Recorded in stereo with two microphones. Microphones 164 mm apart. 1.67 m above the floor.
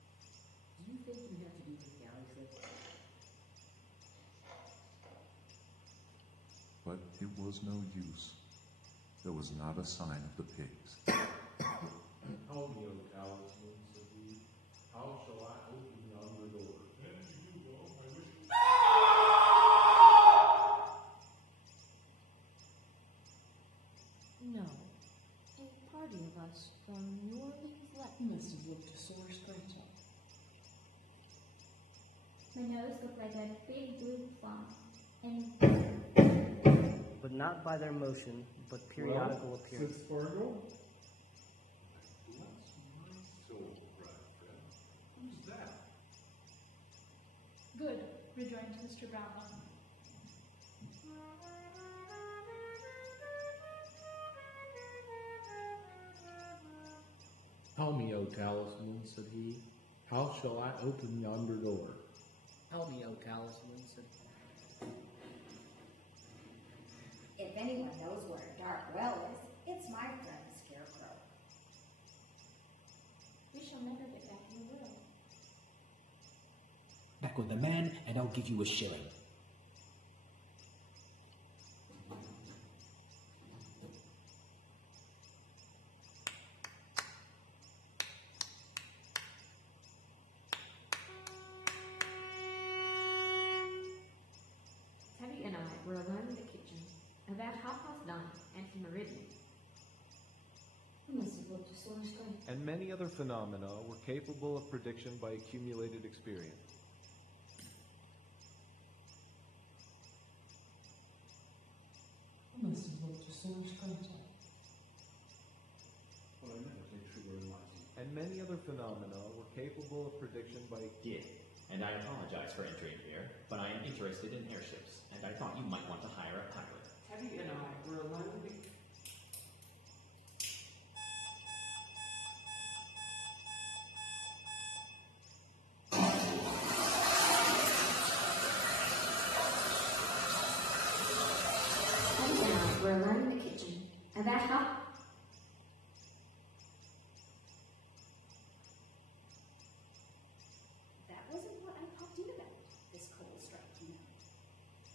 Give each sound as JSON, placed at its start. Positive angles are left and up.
{"t": 0.8, "sound": "a man speaking", "side_deg": -75, "distance_m": 1.5}
{"t": 2.6, "sound": "a squeak", "side_deg": -50, "distance_m": 2.5}
{"t": 6.8, "sound": "a man speaking", "side_deg": -20, "distance_m": 0.8}
{"t": 11.1, "sound": "a cough", "side_deg": 55, "distance_m": 0.9}
{"t": 12.5, "sound": "a man speaking", "side_deg": -10, "distance_m": 3.5}
{"t": 17.0, "sound": "a man speaking", "side_deg": -50, "distance_m": 4.5}
{"t": 18.5, "sound": "a scream", "side_deg": -55, "distance_m": 4.0}
{"t": 24.4, "sound": "a woman speaking", "side_deg": -25, "distance_m": 0.9}
{"t": 28.2, "sound": "a woman speaking", "side_deg": 70, "distance_m": 1.3}
{"t": 32.5, "sound": "a woman speaking", "side_deg": -70, "distance_m": 1.1}
{"t": 35.6, "sound": "hammering", "side_deg": 45, "distance_m": 0.9}
{"t": 37.2, "sound": "a man speaking", "side_deg": 15, "distance_m": 0.6}
{"t": 39.0, "sound": "a man speaking", "side_deg": -75, "distance_m": 0.9}
{"t": 41.8, "sound": "a man speaking", "side_deg": 85, "distance_m": 2.0}
{"t": 47.7, "sound": "a woman speaking", "side_deg": 65, "distance_m": 2.0}
{"t": 49.5, "sound": "footsteps", "side_deg": 15, "distance_m": 2.5}
{"t": 51.0, "sound": "a flute", "side_deg": 5, "distance_m": 1.4}
{"t": 57.8, "sound": "a man speaking", "side_deg": 65, "distance_m": 0.5}
{"t": 62.7, "sound": "a man speaking", "side_deg": 75, "distance_m": 0.8}
{"t": 64.2, "sound": "cutlery clinking", "side_deg": 5, "distance_m": 2.5}
{"t": 67.4, "sound": "a woman speaking", "side_deg": -55, "distance_m": 3.0}
{"t": 73.5, "sound": "a woman speaking", "side_deg": 65, "distance_m": 1.9}
{"t": 77.2, "sound": "a man speaking", "side_deg": -35, "distance_m": 0.6}
{"t": 81.9, "sound": "a drawer", "side_deg": -30, "distance_m": 1.2}
{"t": 86.3, "sound": "a clap", "side_deg": 20, "distance_m": 0.5}
{"t": 91.1, "sound": "a violin", "side_deg": 25, "distance_m": 0.6}
{"t": 95.2, "sound": "a woman speaking", "side_deg": 10, "distance_m": 1.2}
{"t": 101.1, "sound": "a woman speaking", "side_deg": -30, "distance_m": 5.0}
{"t": 102.5, "sound": "a man speaking", "side_deg": -5, "distance_m": 0.5}
{"t": 107.6, "sound": "a dropped coin", "side_deg": -15, "distance_m": 4.0}
{"t": 112.5, "sound": "a woman speaking", "side_deg": -35, "distance_m": 6.0}
{"t": 116.4, "sound": "a man speaking", "side_deg": -50, "distance_m": 1.8}
{"t": 118.0, "sound": "a man speaking", "side_deg": -10, "distance_m": 0.7}
{"t": 121.0, "sound": "a man speaking", "side_deg": -35, "distance_m": 1.0}
{"t": 127.0, "sound": "a woman speaking", "side_deg": 10, "distance_m": 3.5}
{"t": 128.6, "sound": "a crack", "side_deg": 85, "distance_m": 5.5}
{"t": 131.0, "sound": "an alarm clock", "side_deg": -25, "distance_m": 2.0}
{"t": 135.9, "sound": "a toilet flushing", "side_deg": -35, "distance_m": 4.5}
{"t": 142.1, "sound": "a woman speaking", "side_deg": -25, "distance_m": 3.5}
{"t": 151.0, "sound": "a woman speaking", "side_deg": 55, "distance_m": 1.8}